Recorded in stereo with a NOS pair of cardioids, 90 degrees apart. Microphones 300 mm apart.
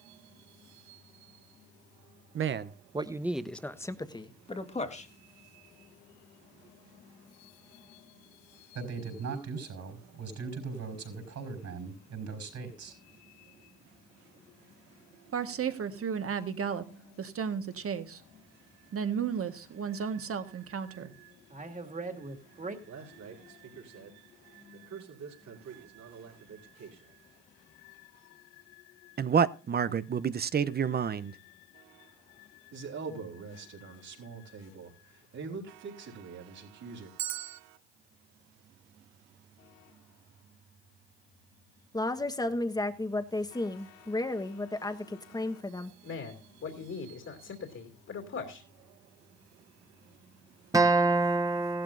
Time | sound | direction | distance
2.4 | a man speaking | 50° right | 0.7 m
8.8 | a man speaking | 60° right | 5 m
15.3 | a woman speaking | 45° right | 1.6 m
21.5 | a man speaking | 25° right | 2 m
22.9 | a man speaking | 65° right | 4 m
29.2 | a man speaking | 30° right | 0.6 m
32.7 | a man speaking | 60° right | 3.5 m
37.2 | a bell | 60° right | 0.6 m
41.9 | a woman speaking | 10° left | 1.2 m
46.0 | a man speaking | 50° left | 2.5 m
50.7 | a guitar | 10° right | 1.4 m